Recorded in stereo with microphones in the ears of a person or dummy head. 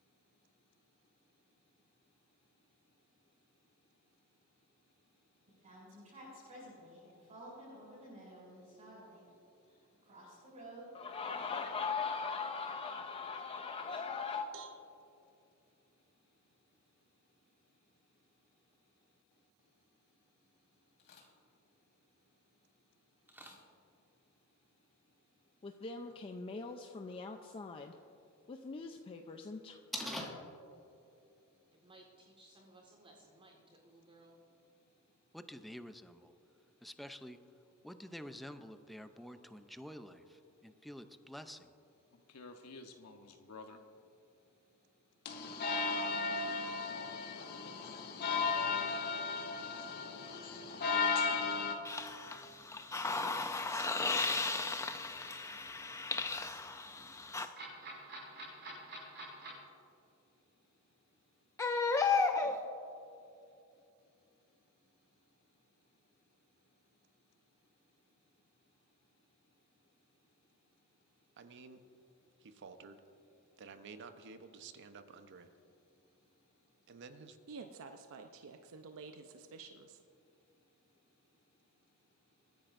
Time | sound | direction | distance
5.5 | a woman speaking | 35° right (ahead or behind) | 5 m
10.9 | laughter | 30° left (ahead or behind) | 1.0 m
14.5 | a cowbell | 60° right (ahead or behind) | 0.7 m
21.0 | tearing paper | 55° left (ahead or behind) | 2 m
23.3 | tearing paper | 5° right (ahead or behind) | 1.4 m
25.6 | a woman speaking | 30° left (ahead or behind) | 0.6 m
29.9 | a door slam | centre (ahead or behind) | 1.7 m
31.7 | a woman speaking | 25° right (ahead or behind) | 1.9 m
35.3 | a man speaking | centre (ahead or behind) | 0.6 m
42.1 | a man speaking | 80° left | 1.1 m
45.2 | a bell | 55° left (ahead or behind) | 1.7 m
51.9 | a hiss | 20° left (ahead or behind) | 0.5 m
57.6 | ticking | 55° right (ahead or behind) | 5 m
61.6 | a baby crying | 15° left (ahead or behind) | 0.5 m
71.4 | a man speaking | 65° right (ahead or behind) | 0.9 m
77.5 | a woman speaking | 75° right (ahead or behind) | 0.7 m